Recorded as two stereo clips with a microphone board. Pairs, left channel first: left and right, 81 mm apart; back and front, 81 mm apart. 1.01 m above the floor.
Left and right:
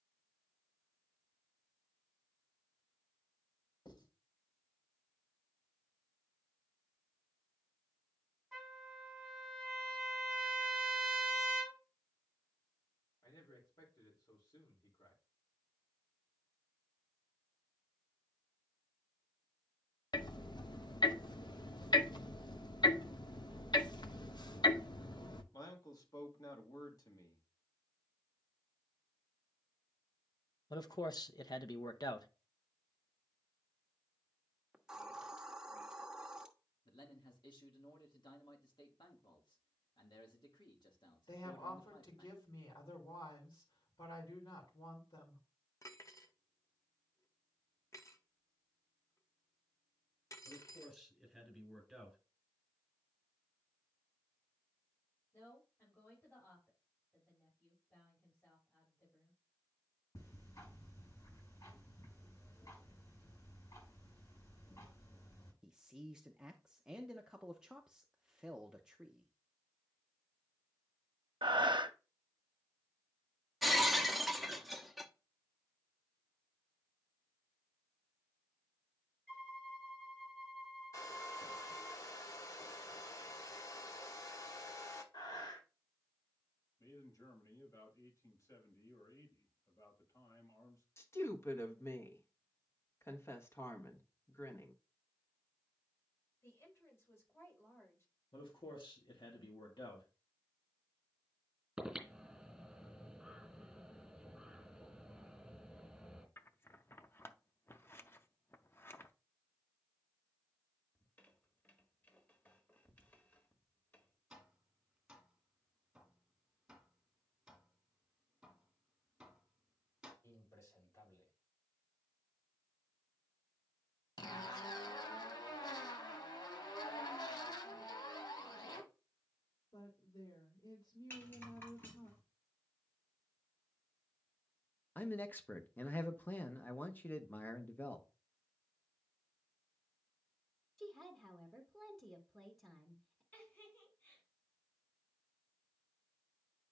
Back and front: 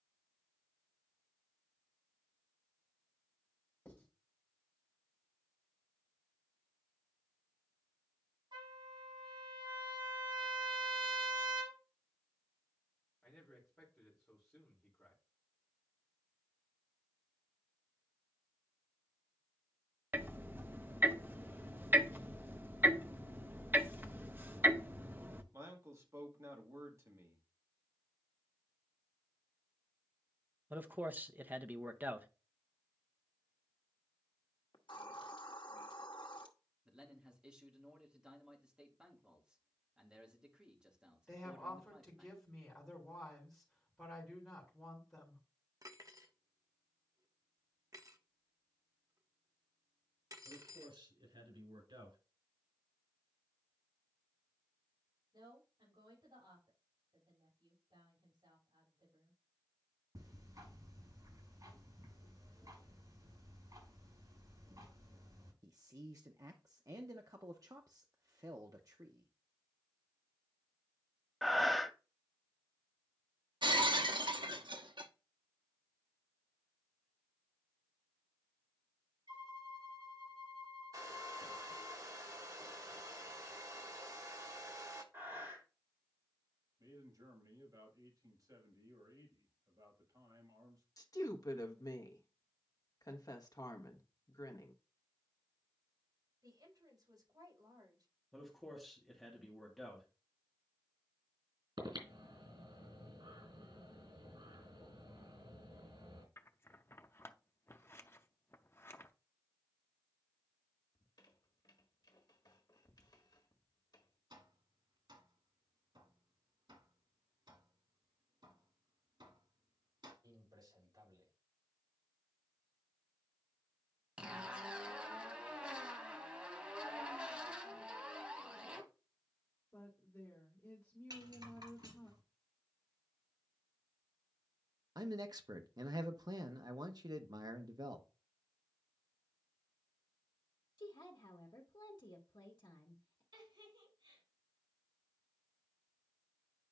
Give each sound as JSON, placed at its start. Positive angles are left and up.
{"t": 3.9, "sound": "writing", "azimuth_deg": 110, "distance_m": 3.5}
{"t": 8.5, "sound": "a trumpet", "azimuth_deg": 5, "distance_m": 4.5}
{"t": 13.2, "sound": "a man speaking", "azimuth_deg": 95, "distance_m": 3.0}
{"t": 20.1, "sound": "ticking", "azimuth_deg": 65, "distance_m": 0.7}
{"t": 25.5, "sound": "a man speaking", "azimuth_deg": 50, "distance_m": 1.9}
{"t": 30.7, "sound": "a man speaking", "azimuth_deg": 65, "distance_m": 0.8}
{"t": 34.7, "sound": "a hiss", "azimuth_deg": -170, "distance_m": 1.1}
{"t": 36.9, "sound": "a man speaking", "azimuth_deg": 80, "distance_m": 2.0}
{"t": 41.3, "sound": "a woman speaking", "azimuth_deg": 95, "distance_m": 3.5}
{"t": 45.8, "sound": "cutlery clinking", "azimuth_deg": 40, "distance_m": 0.9}
{"t": 50.5, "sound": "a man speaking", "azimuth_deg": 0, "distance_m": 5.5}
{"t": 55.3, "sound": "a woman speaking", "azimuth_deg": 25, "distance_m": 6.0}
{"t": 60.1, "sound": "ticking", "azimuth_deg": 45, "distance_m": 6.5}
{"t": 65.6, "sound": "a man speaking", "azimuth_deg": -10, "distance_m": 0.7}
{"t": 71.4, "sound": "breathing", "azimuth_deg": -90, "distance_m": 0.7}
{"t": 73.6, "sound": "breaking glass", "azimuth_deg": 0, "distance_m": 0.8}
{"t": 79.3, "sound": "a violin", "azimuth_deg": 15, "distance_m": 5.0}
{"t": 80.9, "sound": "a hair dryer", "azimuth_deg": 45, "distance_m": 1.1}
{"t": 85.1, "sound": "breathing", "azimuth_deg": 60, "distance_m": 4.5}
{"t": 86.8, "sound": "a man speaking", "azimuth_deg": 40, "distance_m": 5.5}
{"t": 91.0, "sound": "a woman speaking", "azimuth_deg": 145, "distance_m": 1.3}
{"t": 96.4, "sound": "a woman speaking", "azimuth_deg": 35, "distance_m": 4.5}
{"t": 98.3, "sound": "a man speaking", "azimuth_deg": 90, "distance_m": 1.8}
{"t": 101.8, "sound": "breathing", "azimuth_deg": -5, "distance_m": 3.0}
{"t": 106.4, "sound": "scissors", "azimuth_deg": 135, "distance_m": 0.6}
{"t": 111.0, "sound": "a squeak", "azimuth_deg": 155, "distance_m": 1.4}
{"t": 114.3, "sound": "tapping", "azimuth_deg": -10, "distance_m": 2.5}
{"t": 120.2, "sound": "a man speaking", "azimuth_deg": 35, "distance_m": 4.0}
{"t": 124.2, "sound": "a zipper", "azimuth_deg": 75, "distance_m": 1.6}
{"t": 129.7, "sound": "a woman speaking", "azimuth_deg": 115, "distance_m": 3.0}
{"t": 131.1, "sound": "a rattle", "azimuth_deg": 25, "distance_m": 3.0}
{"t": 134.9, "sound": "a man speaking", "azimuth_deg": 25, "distance_m": 0.9}
{"t": 140.8, "sound": "a woman speaking", "azimuth_deg": 175, "distance_m": 1.4}
{"t": 143.3, "sound": "a giggle", "azimuth_deg": 20, "distance_m": 3.5}